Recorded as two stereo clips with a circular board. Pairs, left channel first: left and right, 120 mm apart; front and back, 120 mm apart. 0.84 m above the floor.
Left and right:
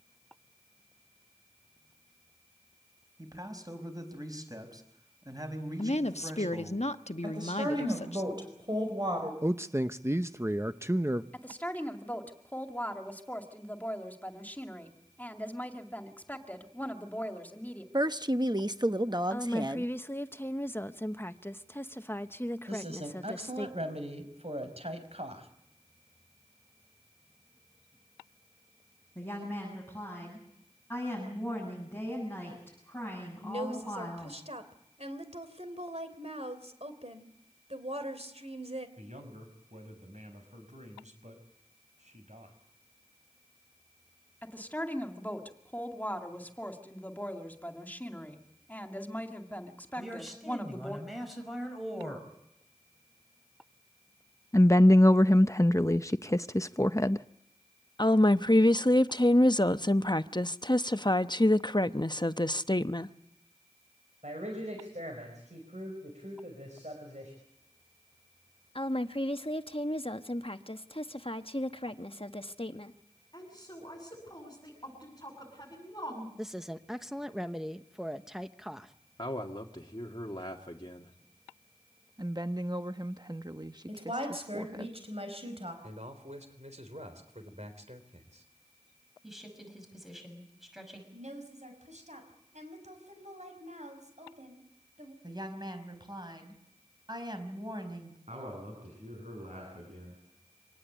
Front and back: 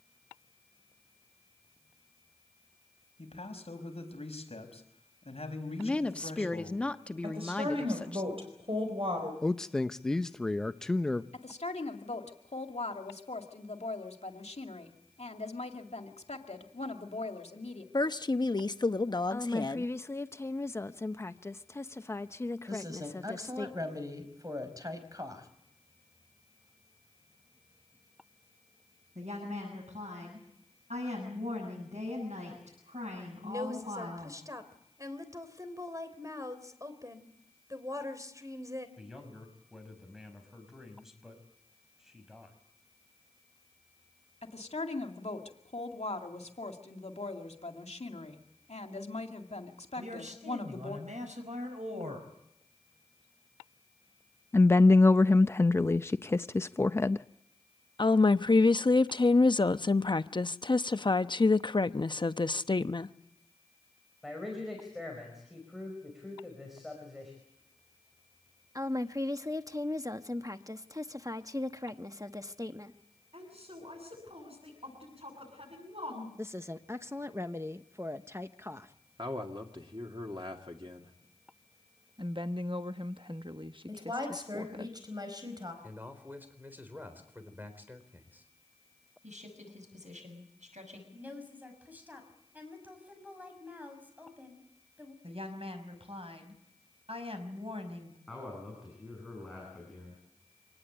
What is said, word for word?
He passed over the three steps, and having reached a man of spirit is not to be reminded of such. At the starting of the boat, cold water. Oates thinks these three are too nervous. At the starting of the boat, cold water was forced into the boilers by the machinery, and, as might have been expected, one of the boilers immediately. First, he released the little dog's All head. My previously obtained results in practice testify to the correctness of this statement. This is an excellent remedy for a tight cough. The young man replied, I am mourning day and night, crying all the while. Noses are pushed up, and little thimble-like mouths open. The water streams in. The younger wedded the man of her dreams, but she died. At the starting of the boat, cold water was forced into the boilers by the machinery, and, as might have been expected, one of the boilers... a massive iron ore. And bending over him tenderly, she kissed his forehead. All of my previously obtained results in practice testify to the correctness of this statement. By rigid experiments, he proved the truth of this supposition. All of my previously obtained results in practice testify to the correctness of this statement. And so I suppose they ought to talk of having lung. This is an excellent remedy for a tight cough. How I love to hear her laugh again. And bending over him tenderly, she kissed his forehead. His wide skirt reached to my shoe top. And off whisked Missus Rusk for the back staircase. He shifted his position, stretching. Noses are pushed up, and little thimble-like mouths open. The, the young man replied, I am mourning. How I love to hear her laugh again.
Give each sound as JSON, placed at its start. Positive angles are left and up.
{"t": 3.2, "sound": "a man speaking", "azimuth_deg": -30, "distance_m": 5.0}
{"t": 5.8, "sound": "a woman speaking", "azimuth_deg": 80, "distance_m": 1.1}
{"t": 7.2, "sound": "a woman speaking", "azimuth_deg": -140, "distance_m": 4.5}
{"t": 9.4, "sound": "a man speaking", "azimuth_deg": -75, "distance_m": 0.7}
{"t": 11.3, "sound": "a woman speaking", "azimuth_deg": 15, "distance_m": 2.0}
{"t": 17.9, "sound": "a woman speaking", "azimuth_deg": -45, "distance_m": 0.9}
{"t": 19.3, "sound": "a woman speaking", "azimuth_deg": 40, "distance_m": 0.9}
{"t": 22.7, "sound": "a woman speaking", "azimuth_deg": -120, "distance_m": 4.0}
{"t": 29.1, "sound": "a woman speaking", "azimuth_deg": 165, "distance_m": 7.5}
{"t": 33.4, "sound": "a woman speaking", "azimuth_deg": -120, "distance_m": 3.0}
{"t": 39.0, "sound": "a man speaking", "azimuth_deg": -95, "distance_m": 5.0}
{"t": 44.4, "sound": "a woman speaking", "azimuth_deg": 15, "distance_m": 2.5}
{"t": 50.0, "sound": "a man speaking", "azimuth_deg": 180, "distance_m": 5.0}
{"t": 54.5, "sound": "a woman speaking", "azimuth_deg": 50, "distance_m": 0.6}
{"t": 58.0, "sound": "a woman speaking", "azimuth_deg": 45, "distance_m": 0.7}
{"t": 64.2, "sound": "a man speaking", "azimuth_deg": -90, "distance_m": 5.0}
{"t": 68.8, "sound": "a woman speaking", "azimuth_deg": 120, "distance_m": 1.1}
{"t": 73.3, "sound": "a woman speaking", "azimuth_deg": 145, "distance_m": 7.5}
{"t": 76.4, "sound": "a woman speaking", "azimuth_deg": -175, "distance_m": 0.9}
{"t": 79.2, "sound": "a man speaking", "azimuth_deg": 135, "distance_m": 1.8}
{"t": 82.2, "sound": "a woman speaking", "azimuth_deg": -140, "distance_m": 0.9}
{"t": 83.9, "sound": "a woman speaking", "azimuth_deg": -125, "distance_m": 4.5}
{"t": 85.8, "sound": "a man speaking", "azimuth_deg": -105, "distance_m": 4.0}
{"t": 89.2, "sound": "a woman speaking", "azimuth_deg": 180, "distance_m": 6.5}
{"t": 91.1, "sound": "a woman speaking", "azimuth_deg": -105, "distance_m": 6.5}
{"t": 95.2, "sound": "a woman speaking", "azimuth_deg": -145, "distance_m": 5.0}
{"t": 98.3, "sound": "a man speaking", "azimuth_deg": -90, "distance_m": 8.0}